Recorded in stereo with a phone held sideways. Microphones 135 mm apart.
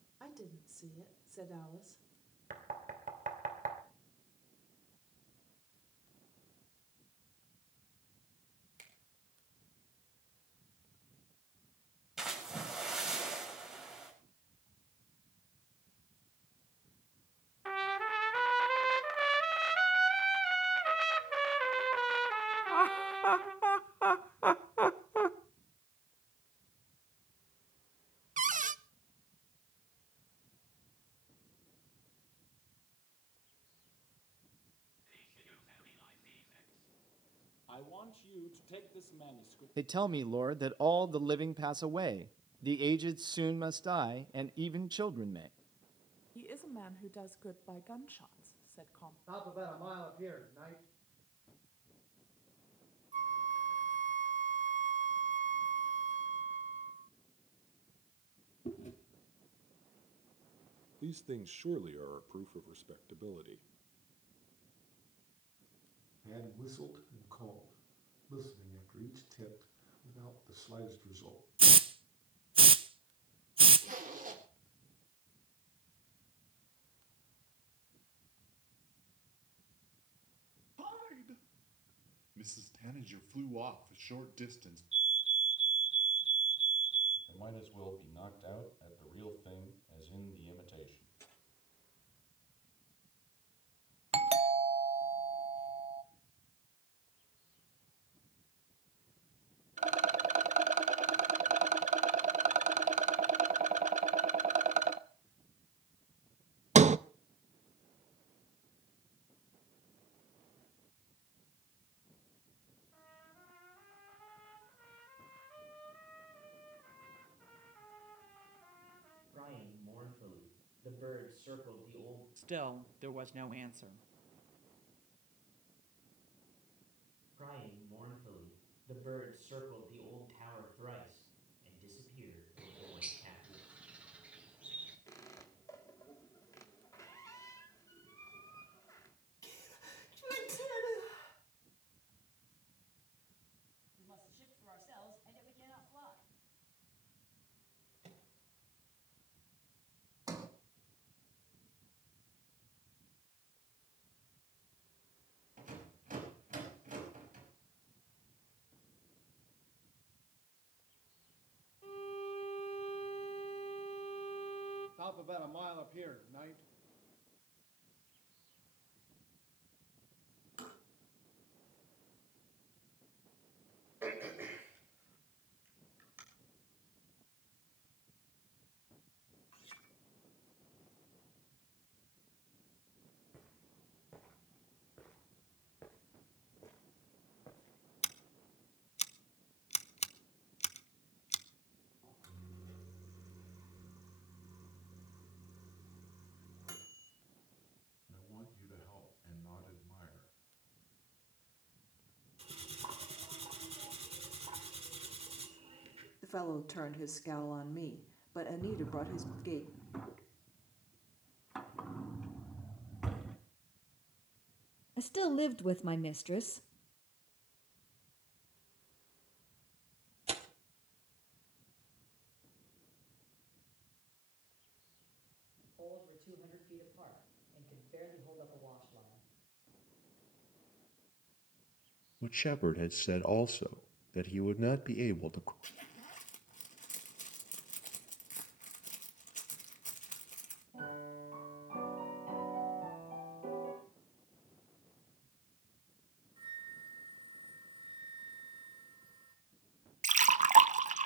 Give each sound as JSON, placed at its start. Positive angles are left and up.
{"t": 0.2, "sound": "a woman speaking", "side_deg": -5, "distance_m": 3.5}
{"t": 2.5, "sound": "knocking", "side_deg": -85, "distance_m": 3.0}
{"t": 8.8, "sound": "a finger snap", "side_deg": -80, "distance_m": 4.0}
{"t": 12.2, "sound": "a splash", "side_deg": -5, "distance_m": 8.0}
{"t": 17.6, "sound": "a trumpet", "side_deg": 0, "distance_m": 1.1}
{"t": 22.7, "sound": "laughter", "side_deg": 15, "distance_m": 0.6}
{"t": 28.4, "sound": "a cupboard door", "side_deg": -70, "distance_m": 0.5}
{"t": 35.1, "sound": "whispering", "side_deg": 5, "distance_m": 1.2}
{"t": 37.7, "sound": "a man speaking", "side_deg": 45, "distance_m": 3.0}
{"t": 39.8, "sound": "a man speaking", "side_deg": -35, "distance_m": 0.5}
{"t": 46.4, "sound": "a woman speaking", "side_deg": 15, "distance_m": 1.4}
{"t": 49.3, "sound": "a man speaking", "side_deg": -15, "distance_m": 4.0}
{"t": 53.1, "sound": "a flute", "side_deg": -65, "distance_m": 0.6}
{"t": 58.6, "sound": "chewing", "side_deg": 60, "distance_m": 2.5}
{"t": 61.0, "sound": "a man speaking", "side_deg": -55, "distance_m": 0.7}
{"t": 66.2, "sound": "a man speaking", "side_deg": -25, "distance_m": 8.5}
{"t": 71.6, "sound": "a hiss", "side_deg": -40, "distance_m": 0.5}
{"t": 73.8, "sound": "a zipper", "side_deg": -80, "distance_m": 4.0}
{"t": 80.8, "sound": "a man speaking", "side_deg": -65, "distance_m": 2.0}
{"t": 84.9, "sound": "a fire alarm", "side_deg": -55, "distance_m": 2.0}
{"t": 87.3, "sound": "a man speaking", "side_deg": 45, "distance_m": 5.5}
{"t": 91.2, "sound": "tearing paper", "side_deg": 20, "distance_m": 8.5}
{"t": 94.1, "sound": "a doorbell", "side_deg": -50, "distance_m": 0.7}
{"t": 99.8, "sound": "a rattle", "side_deg": -65, "distance_m": 0.7}
{"t": 106.8, "sound": "a sliding door", "side_deg": -60, "distance_m": 0.6}
{"t": 112.9, "sound": "a trumpet", "side_deg": 10, "distance_m": 6.5}
{"t": 119.3, "sound": "a man speaking", "side_deg": -80, "distance_m": 5.5}
{"t": 122.4, "sound": "a woman speaking", "side_deg": -70, "distance_m": 0.9}
{"t": 127.4, "sound": "a man speaking", "side_deg": -60, "distance_m": 7.0}
{"t": 132.6, "sound": "a bird", "side_deg": -10, "distance_m": 3.0}
{"t": 135.1, "sound": "a squeak", "side_deg": 25, "distance_m": 1.9}
{"t": 139.4, "sound": "a sneeze", "side_deg": 25, "distance_m": 7.0}
{"t": 144.0, "sound": "a man speaking", "side_deg": -15, "distance_m": 9.5}
{"t": 148.0, "sound": "a microwave", "side_deg": -55, "distance_m": 4.0}
{"t": 150.3, "sound": "a sliding door", "side_deg": -25, "distance_m": 2.5}
{"t": 155.6, "sound": "a rattle", "side_deg": -75, "distance_m": 6.0}
{"t": 161.8, "sound": "a violin", "side_deg": 50, "distance_m": 1.5}
{"t": 165.0, "sound": "a man speaking", "side_deg": -65, "distance_m": 2.0}
{"t": 170.6, "sound": "tapping", "side_deg": -80, "distance_m": 7.0}
{"t": 174.0, "sound": "throat clearing", "side_deg": -15, "distance_m": 6.5}
{"t": 179.5, "sound": "a clink", "side_deg": 45, "distance_m": 3.5}
{"t": 183.3, "sound": "footsteps", "side_deg": 0, "distance_m": 5.5}
{"t": 188.0, "sound": "scissors", "side_deg": 55, "distance_m": 0.6}
{"t": 192.0, "sound": "a microwave", "side_deg": -25, "distance_m": 3.0}
{"t": 198.1, "sound": "a man speaking", "side_deg": 30, "distance_m": 8.0}
{"t": 202.4, "sound": "cutlery clinking", "side_deg": -50, "distance_m": 2.5}
{"t": 206.2, "sound": "a woman speaking", "side_deg": 25, "distance_m": 2.5}
{"t": 208.6, "sound": "a drawer", "side_deg": 0, "distance_m": 2.5}
{"t": 215.0, "sound": "a woman speaking", "side_deg": 45, "distance_m": 0.6}
{"t": 220.3, "sound": "tearing paper", "side_deg": -50, "distance_m": 1.5}
{"t": 225.6, "sound": "a man speaking", "side_deg": -75, "distance_m": 5.5}
{"t": 232.2, "sound": "a man speaking", "side_deg": 85, "distance_m": 0.7}
{"t": 235.6, "sound": "a zipper", "side_deg": 65, "distance_m": 1.5}
{"t": 240.7, "sound": "a piano", "side_deg": -75, "distance_m": 8.5}
{"t": 246.4, "sound": "a flute", "side_deg": -40, "distance_m": 2.5}
{"t": 250.0, "sound": "a splash", "side_deg": -65, "distance_m": 0.5}